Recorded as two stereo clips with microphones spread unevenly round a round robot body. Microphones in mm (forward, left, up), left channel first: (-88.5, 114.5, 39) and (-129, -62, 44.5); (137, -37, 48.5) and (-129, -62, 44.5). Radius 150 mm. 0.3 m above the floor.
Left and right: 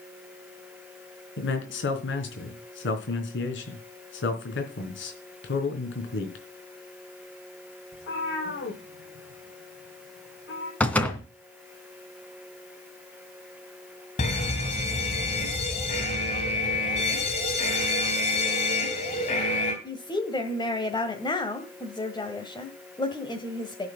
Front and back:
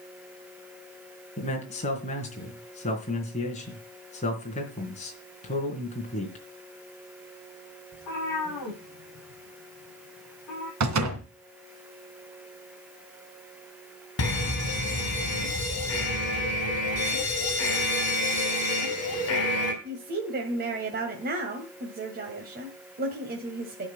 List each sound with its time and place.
1.4 s a man speaking: 70° left, 3.5 m
7.9 s a cat meowing: 45° left, 8 m
10.8 s a door slam: 160° left, 2.5 m
14.2 s a fire alarm: 25° left, 3.5 m
19.8 s a woman speaking: 140° left, 1.9 m